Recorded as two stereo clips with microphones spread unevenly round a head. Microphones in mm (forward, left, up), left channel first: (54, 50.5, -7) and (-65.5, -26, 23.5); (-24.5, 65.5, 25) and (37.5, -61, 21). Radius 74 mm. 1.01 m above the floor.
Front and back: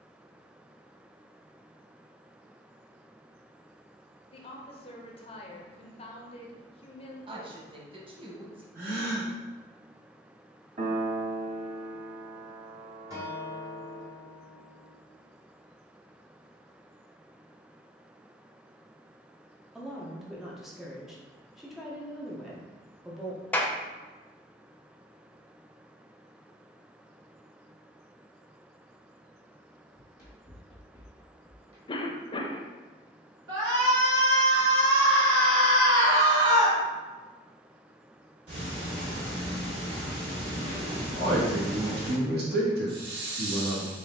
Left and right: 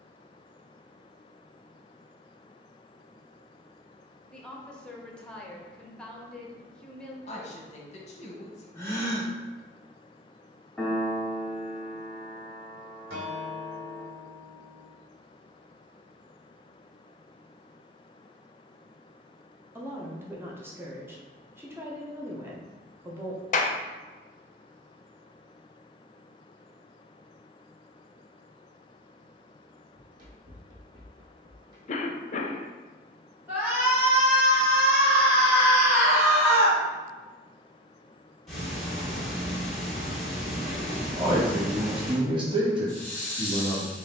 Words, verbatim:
The officer retired, confounded, humiliated. I should think the two would see. Alarmed but not discouraged, she tried it another way. A bolt. I think you must be mistaken. You went on.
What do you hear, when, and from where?
4.3 s a woman speaking: 35° left, 0.8 m
7.3 s a woman speaking: 155° left, 1.0 m
8.8 s a gasp: 165° right, 1.4 m
10.8 s a piano: 165° right, 0.8 m
13.1 s a guitar: 80° right, 1.4 m
19.8 s a woman speaking: 30° right, 0.8 m
23.5 s a clap: 100° left, 0.5 m
29.9 s running footsteps: 35° right, 2.0 m; by 31.8 s 120° right, 1.9 m
31.9 s a cough: 80° left, 0.5 m
33.5 s a shout: 140° right, 1.5 m
38.5 s ticking: 155° right, 1.8 m
41.1 s a man speaking: 120° right, 1.2 m
42.9 s a hiss: 165° right, 1.2 m